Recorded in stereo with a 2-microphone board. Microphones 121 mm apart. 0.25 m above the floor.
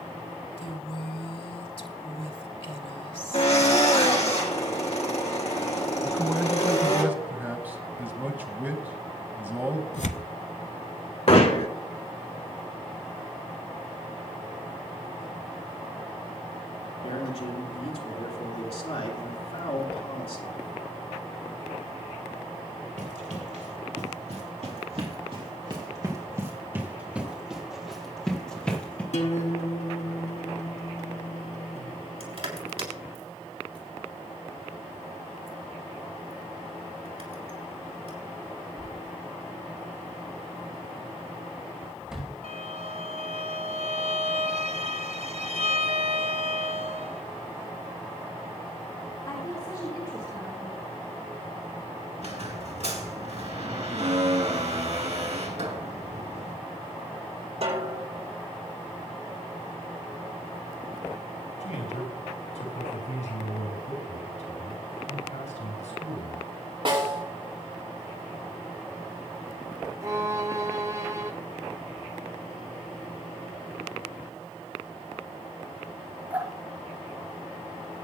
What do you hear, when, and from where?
0.6 s a woman speaking: 50° left (ahead or behind), 1.4 m
3.3 s a drill: 60° left (ahead or behind), 2 m
6.0 s a man speaking: 15° right (ahead or behind), 1.3 m
9.9 s tearing paper: 75° left (ahead or behind), 0.5 m
11.3 s hammering: 60° left (ahead or behind), 1.1 m
17.0 s a man speaking: 55° left (ahead or behind), 3.5 m
23.0 s running footsteps: 80° right, 4 m; by 29.0 s 10° left (ahead or behind), 4.5 m
29.1 s a guitar: 65° left (ahead or behind), 1.6 m
32.2 s crushing: 60° right (ahead or behind), 3.5 m
38.8 s a thud: 5° right (ahead or behind), 7.5 m
42.4 s a violin: 55° right (ahead or behind), 0.6 m
49.3 s a woman speaking: 35° left (ahead or behind), 3.5 m
52.2 s a squeak: 65° right (ahead or behind), 2.5 m
57.6 s a snare drum: 60° right (ahead or behind), 7 m
61.6 s a man speaking: 70° left (ahead or behind), 4.5 m
66.8 s a snare drum: 50° right (ahead or behind), 6.5 m
70.0 s a violin: 25° right (ahead or behind), 0.9 m
76.3 s dripping: 15° right (ahead or behind), 7 m